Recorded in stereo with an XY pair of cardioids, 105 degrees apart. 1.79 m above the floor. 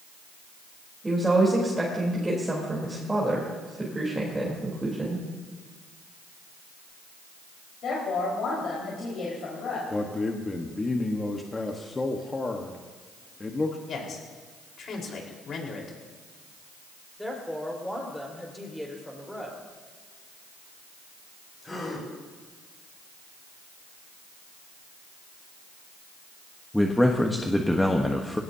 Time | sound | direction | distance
1.0 | a woman speaking | 15° right | 4 m
7.8 | a woman speaking | 60° left | 5 m
9.9 | a man speaking | 25° left | 1.4 m
13.9 | a man speaking | 55° left | 4.5 m
17.2 | a woman speaking | 5° left | 5 m
21.6 | a gasp | 25° left | 7 m
26.7 | a man speaking | 5° left | 1.2 m